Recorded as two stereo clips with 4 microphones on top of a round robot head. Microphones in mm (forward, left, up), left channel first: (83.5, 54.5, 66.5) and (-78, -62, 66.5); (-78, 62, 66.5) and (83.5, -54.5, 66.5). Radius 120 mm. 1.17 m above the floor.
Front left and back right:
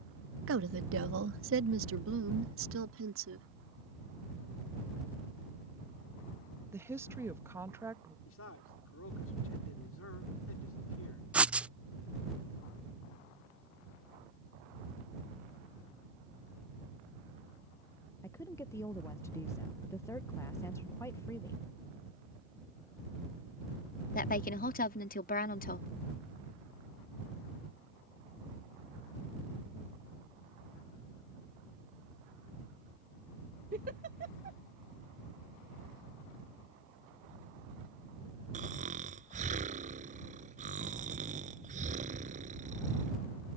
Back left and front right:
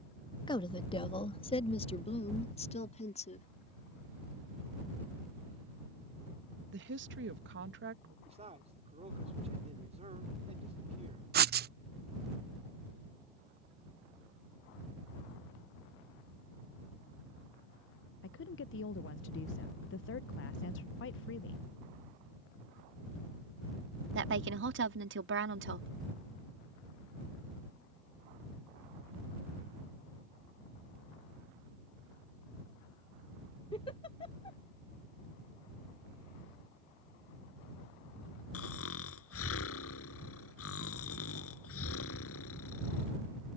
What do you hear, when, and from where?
0.5 s a woman speaking: 150° right; by 3.5 s 160° right
6.7 s a woman speaking: 65° right
8.2 s a man speaking: 25° left
11.3 s writing: 60° right
18.2 s a woman speaking: 115° left
24.1 s a woman speaking: 10° right
33.7 s a giggle: 165° right
38.5 s snoring: 160° left